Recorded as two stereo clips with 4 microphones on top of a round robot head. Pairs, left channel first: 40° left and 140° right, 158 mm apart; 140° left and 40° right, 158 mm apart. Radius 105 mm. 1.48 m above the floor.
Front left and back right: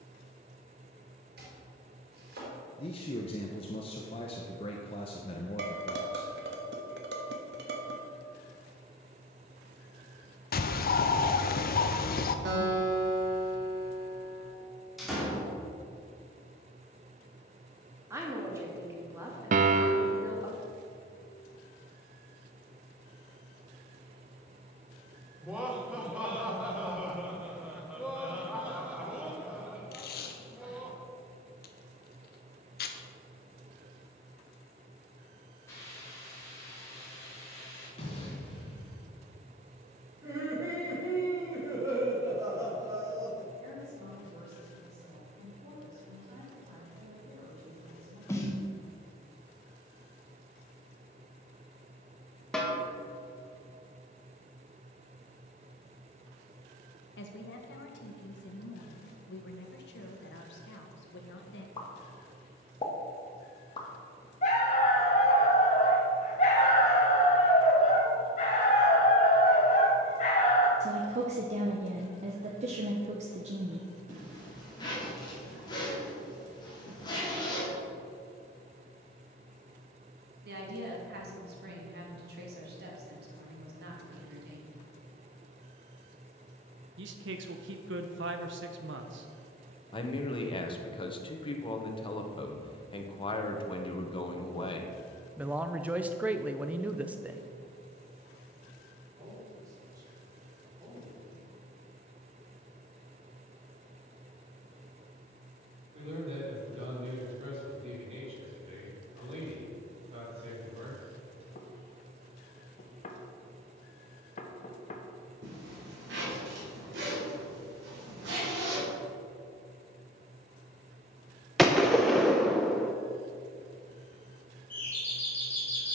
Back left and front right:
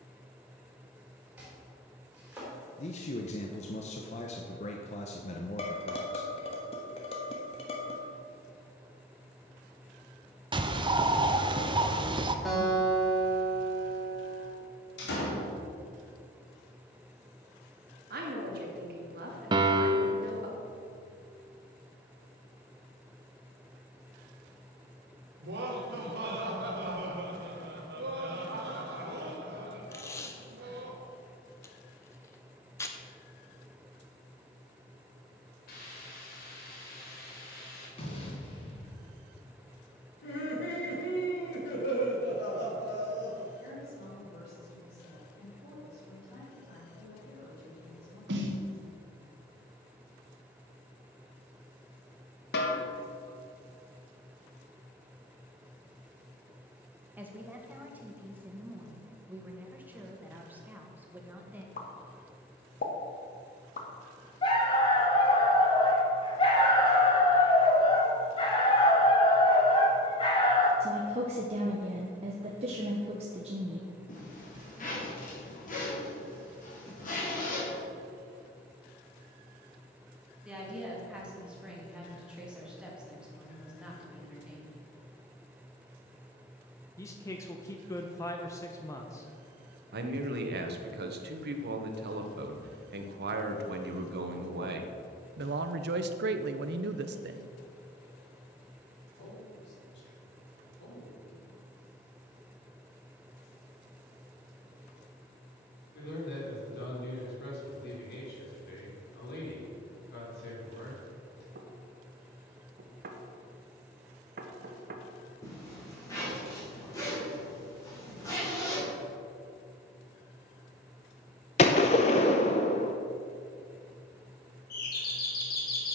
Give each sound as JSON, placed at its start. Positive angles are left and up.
{"t": 1.4, "sound": "chopping", "azimuth_deg": -120, "distance_m": 4.0}
{"t": 2.8, "sound": "a man speaking", "azimuth_deg": 95, "distance_m": 0.8}
{"t": 5.6, "sound": "dishes clattering", "azimuth_deg": -165, "distance_m": 1.1}
{"t": 10.5, "sound": "a bird", "azimuth_deg": 20, "distance_m": 0.8}
{"t": 12.4, "sound": "a guitar", "azimuth_deg": -130, "distance_m": 2.5}
{"t": 15.0, "sound": "a door slam", "azimuth_deg": 130, "distance_m": 3.0}
{"t": 18.1, "sound": "a woman speaking", "azimuth_deg": -70, "distance_m": 2.5}
{"t": 19.5, "sound": "a piano", "azimuth_deg": -100, "distance_m": 0.5}
{"t": 25.4, "sound": "laughter", "azimuth_deg": -60, "distance_m": 2.5}
{"t": 29.9, "sound": "tape being pulled", "azimuth_deg": 70, "distance_m": 0.9}
{"t": 35.7, "sound": "a hiss", "azimuth_deg": 115, "distance_m": 3.0}
{"t": 38.0, "sound": "an explosion", "azimuth_deg": 90, "distance_m": 2.0}
{"t": 40.2, "sound": "laughter", "azimuth_deg": 145, "distance_m": 3.0}
{"t": 43.6, "sound": "a woman speaking", "azimuth_deg": 165, "distance_m": 4.5}
{"t": 48.3, "sound": "a snare drum", "azimuth_deg": -35, "distance_m": 1.3}
{"t": 52.5, "sound": "a snare drum", "azimuth_deg": 125, "distance_m": 1.7}
{"t": 57.2, "sound": "a woman speaking", "azimuth_deg": 40, "distance_m": 1.6}
{"t": 61.8, "sound": "a pop", "azimuth_deg": 100, "distance_m": 1.4}
{"t": 64.4, "sound": "a dog barking", "azimuth_deg": 85, "distance_m": 1.5}
{"t": 70.8, "sound": "a woman speaking", "azimuth_deg": -95, "distance_m": 0.9}
{"t": 74.1, "sound": "a zipper", "azimuth_deg": 105, "distance_m": 3.5}
{"t": 80.4, "sound": "a woman speaking", "azimuth_deg": -125, "distance_m": 2.5}
{"t": 87.0, "sound": "a man speaking", "azimuth_deg": -145, "distance_m": 0.8}
{"t": 89.9, "sound": "a man speaking", "azimuth_deg": -20, "distance_m": 1.2}
{"t": 95.4, "sound": "a man speaking", "azimuth_deg": -60, "distance_m": 0.7}
{"t": 99.2, "sound": "a man speaking", "azimuth_deg": 145, "distance_m": 4.0}
{"t": 106.0, "sound": "a man speaking", "azimuth_deg": 165, "distance_m": 4.5}
{"t": 111.5, "sound": "knocking", "azimuth_deg": -10, "distance_m": 1.2}
{"t": 115.4, "sound": "a zipper", "azimuth_deg": -145, "distance_m": 3.5}
{"t": 121.6, "sound": "a gunshot", "azimuth_deg": 125, "distance_m": 0.5}
{"t": 124.7, "sound": "a doorbell", "azimuth_deg": 115, "distance_m": 2.5}